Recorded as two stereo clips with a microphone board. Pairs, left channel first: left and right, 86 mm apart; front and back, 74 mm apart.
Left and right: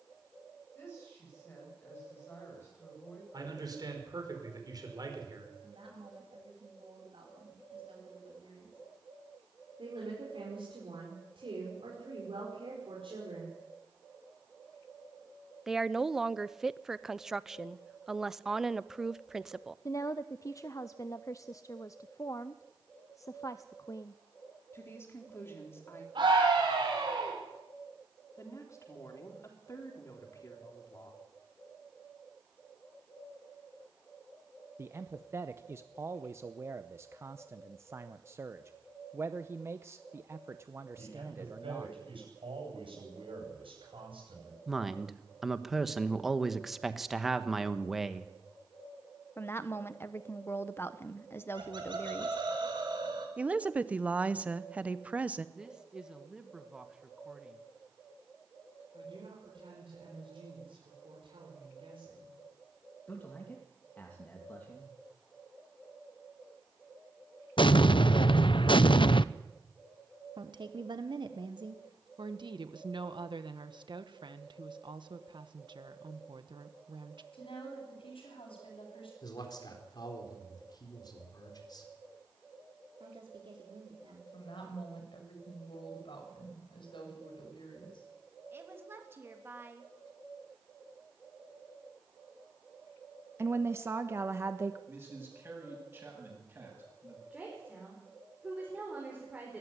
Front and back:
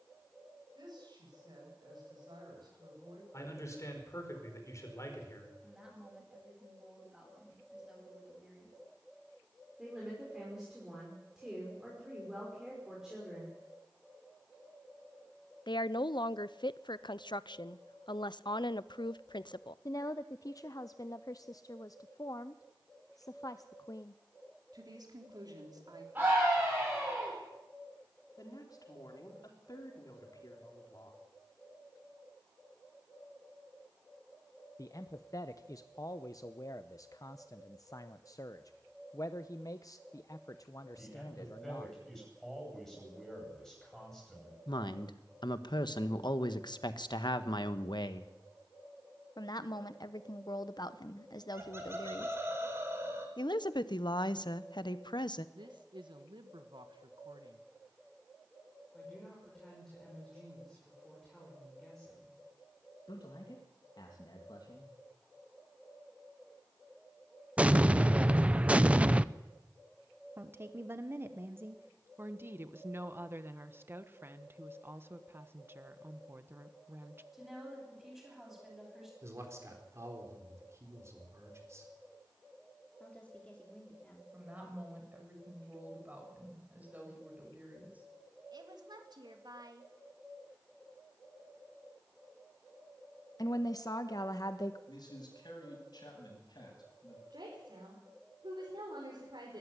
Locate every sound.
0.8 s a woman speaking: 155° left, 9 m
3.3 s a man speaking: 50° right, 5 m
5.6 s a woman speaking: 100° right, 9.5 m
9.8 s a woman speaking: 95° right, 5.5 m
15.7 s a woman speaking: 5° right, 0.6 m
19.9 s a woman speaking: 40° left, 0.5 m
24.7 s a woman speaking: 150° left, 3.5 m
26.1 s a scream: 115° right, 5.5 m
28.4 s a woman speaking: 35° left, 4 m
34.8 s a man speaking: 35° right, 0.7 m
41.0 s a man speaking: 85° right, 9.5 m
44.7 s a woman speaking: 5° right, 1.2 m
49.4 s a woman speaking: 25° left, 1.1 m
51.5 s laughter: 120° right, 5 m
53.4 s a woman speaking: 15° right, 0.8 m
55.5 s a man speaking: 170° right, 1.9 m
58.9 s a woman speaking: 85° right, 5 m
63.1 s a man speaking: 20° left, 2.5 m
67.6 s an explosion: 110° left, 0.5 m
70.4 s a woman speaking: 120° right, 1.2 m
72.2 s a woman speaking: 120° right, 1.3 m
77.3 s a woman speaking: 95° left, 10 m
79.2 s a man speaking: 130° left, 4 m
83.0 s a woman speaking: 70° right, 3 m
84.3 s a woman speaking: 110° left, 6 m
88.5 s a woman speaking: 155° right, 3 m
93.4 s a woman speaking: 30° right, 1.1 m
94.9 s a man speaking: 25° right, 9 m
97.3 s a woman speaking: 165° right, 5 m